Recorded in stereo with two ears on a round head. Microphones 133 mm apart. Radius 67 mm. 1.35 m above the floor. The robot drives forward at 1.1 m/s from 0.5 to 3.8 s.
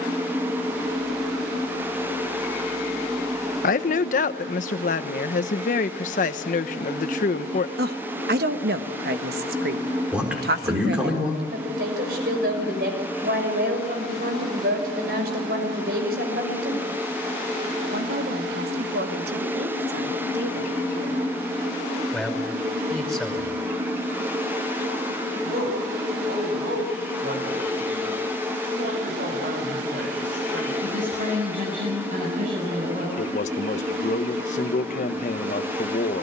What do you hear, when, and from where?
3.6 s a woman speaking: 70° left (ahead or behind), 1.1 m; by 7.7 s 60° left (ahead or behind), 1.2 m
7.8 s a woman speaking: 70° right (ahead or behind), 1.4 m
10.1 s a man speaking: 10° right (ahead or behind), 5.5 m
11.5 s a woman speaking: 75° right (ahead or behind), 6.5 m
17.9 s a woman speaking: 85° right, 3 m
22.1 s a man speaking: centre (ahead or behind), 5.5 m
25.4 s a man speaking: 70° right (ahead or behind), 8.5 m
30.8 s a woman speaking: 55° right (ahead or behind), 8 m
33.2 s a man speaking: 50° left (ahead or behind), 1.2 m